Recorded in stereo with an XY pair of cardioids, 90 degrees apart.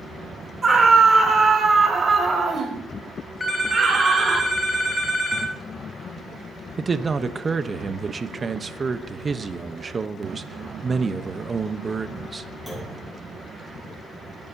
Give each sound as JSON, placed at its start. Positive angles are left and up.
{"t": 0.6, "sound": "a scream", "azimuth_deg": -40, "distance_m": 3.0}
{"t": 3.4, "sound": "a phone ringing", "azimuth_deg": 30, "distance_m": 3.0}
{"t": 6.8, "sound": "a man speaking", "azimuth_deg": -35, "distance_m": 0.9}
{"t": 12.7, "sound": "a clunk", "azimuth_deg": 0, "distance_m": 8.5}